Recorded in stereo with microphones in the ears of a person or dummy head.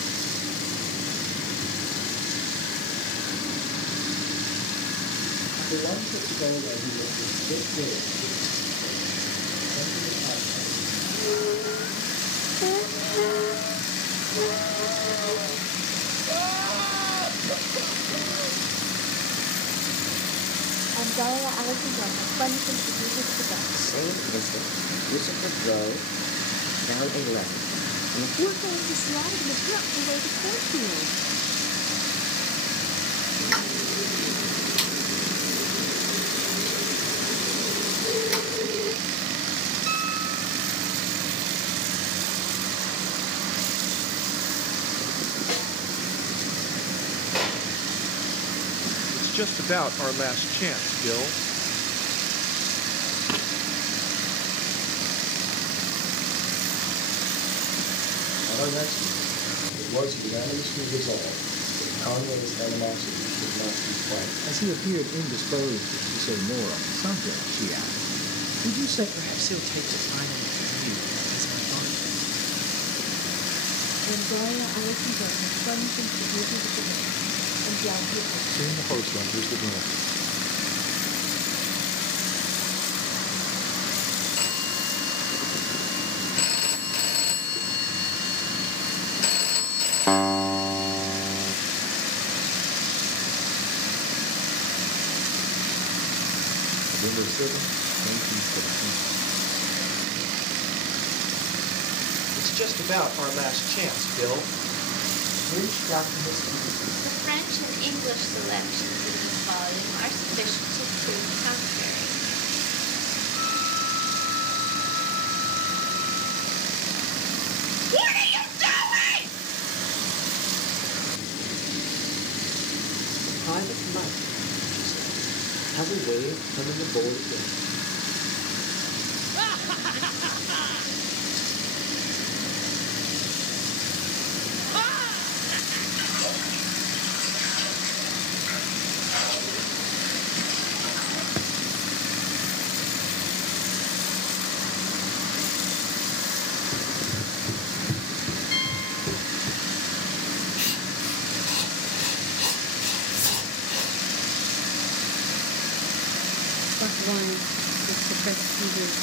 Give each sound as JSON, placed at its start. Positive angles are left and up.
{"t": 5.6, "sound": "a man speaking", "side_deg": 35, "distance_m": 1.5}
{"t": 10.9, "sound": "a squeak", "side_deg": 60, "distance_m": 0.5}
{"t": 16.3, "sound": "crying", "side_deg": -30, "distance_m": 1.1}
{"t": 20.9, "sound": "a woman speaking", "side_deg": -20, "distance_m": 1.8}
{"t": 23.7, "sound": "a man speaking", "side_deg": 50, "distance_m": 1.5}
{"t": 28.4, "sound": "a woman speaking", "side_deg": 35, "distance_m": 0.6}
{"t": 33.4, "sound": "a pop", "side_deg": -5, "distance_m": 6.5}
{"t": 39.9, "sound": "a piano", "side_deg": -40, "distance_m": 4.0}
{"t": 45.5, "sound": "a snare drum", "side_deg": 40, "distance_m": 8.5}
{"t": 47.4, "sound": "a gunshot", "side_deg": 0, "distance_m": 2.5}
{"t": 49.1, "sound": "a man speaking", "side_deg": 15, "distance_m": 0.9}
{"t": 53.3, "sound": "writing", "side_deg": -15, "distance_m": 1.6}
{"t": 58.5, "sound": "a man speaking", "side_deg": 25, "distance_m": 7.0}
{"t": 64.5, "sound": "a man speaking", "side_deg": -20, "distance_m": 1.3}
{"t": 69.2, "sound": "a man speaking", "side_deg": -55, "distance_m": 1.5}
{"t": 74.1, "sound": "a woman speaking", "side_deg": 55, "distance_m": 1.2}
{"t": 78.5, "sound": "a man speaking", "side_deg": 20, "distance_m": 0.7}
{"t": 84.4, "sound": "a phone ringing", "side_deg": 55, "distance_m": 1.9}
{"t": 90.1, "sound": "a guitar", "side_deg": 0, "distance_m": 0.6}
{"t": 96.9, "sound": "a man speaking", "side_deg": -50, "distance_m": 1.7}
{"t": 102.4, "sound": "a man speaking", "side_deg": -30, "distance_m": 3.5}
{"t": 105.5, "sound": "a woman speaking", "side_deg": 10, "distance_m": 8.0}
{"t": 107.0, "sound": "a woman speaking", "side_deg": -50, "distance_m": 3.0}
{"t": 113.3, "sound": "a flute", "side_deg": 15, "distance_m": 2.5}
{"t": 117.9, "sound": "a shout", "side_deg": -60, "distance_m": 2.5}
{"t": 123.3, "sound": "a man speaking", "side_deg": 35, "distance_m": 3.0}
{"t": 129.3, "sound": "laughter", "side_deg": -40, "distance_m": 0.9}
{"t": 136.0, "sound": "a splash", "side_deg": 55, "distance_m": 8.0}
{"t": 141.4, "sound": "a thud", "side_deg": -20, "distance_m": 1.3}
{"t": 146.7, "sound": "running footsteps", "side_deg": 25, "distance_m": 1.7}
{"t": 148.5, "sound": "a piano", "side_deg": 60, "distance_m": 8.5}
{"t": 150.6, "sound": "writing", "side_deg": 40, "distance_m": 8.0}
{"t": 153.1, "sound": "a whoosh", "side_deg": 15, "distance_m": 10.0}
{"t": 156.8, "sound": "a woman speaking", "side_deg": -50, "distance_m": 0.9}